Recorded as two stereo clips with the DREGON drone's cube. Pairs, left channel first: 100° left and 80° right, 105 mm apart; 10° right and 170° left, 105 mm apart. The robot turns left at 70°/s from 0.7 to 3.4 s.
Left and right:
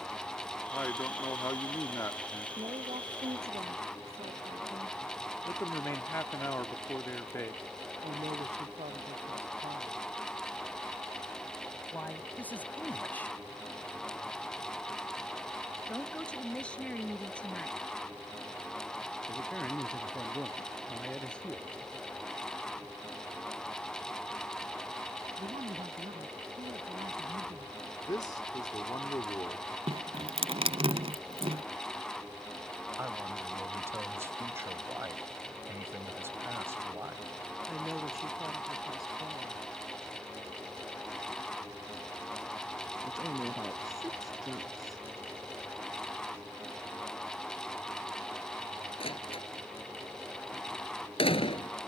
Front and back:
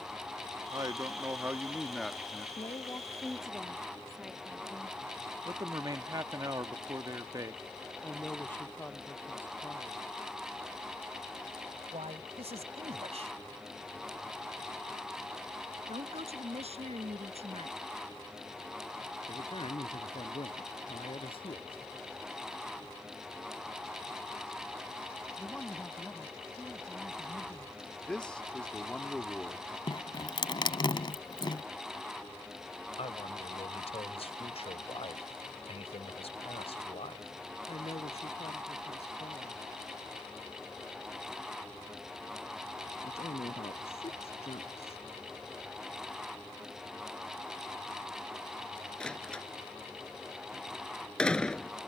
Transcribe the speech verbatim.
I don't know how you mean that. May walk into them, sighed Catherine. Let them remain half an hour before they obey. I know that she probably can't come. Why, this is English. Don't go to the missionary meeting tonight. They returned into the front room, and I at his heels. This is the one reward. I wonder will he tell his future wife anything of his past life. I know that she thought of it as fun. It's only about six drinks.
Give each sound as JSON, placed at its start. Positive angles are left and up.
{"t": 0.7, "sound": "a man speaking", "azimuth_deg": 170}
{"t": 2.6, "sound": "a woman speaking", "azimuth_deg": -45}
{"t": 5.5, "sound": "a man speaking", "azimuth_deg": 145}
{"t": 8.0, "sound": "a woman speaking", "azimuth_deg": -85}
{"t": 11.9, "sound": "a man speaking", "azimuth_deg": 175}
{"t": 15.9, "sound": "a woman speaking", "azimuth_deg": 180}
{"t": 19.3, "sound": "a man speaking", "azimuth_deg": 20}
{"t": 25.4, "sound": "a man speaking", "azimuth_deg": -95}
{"t": 28.0, "sound": "a man speaking", "azimuth_deg": 65}
{"t": 29.9, "sound": "dripping", "azimuth_deg": -55}
{"t": 33.0, "sound": "a man speaking", "azimuth_deg": -15}
{"t": 37.7, "sound": "a woman speaking", "azimuth_deg": 10}
{"t": 43.0, "sound": "a woman speaking", "azimuth_deg": 10}
{"t": 49.0, "sound": "a door slam", "azimuth_deg": 70}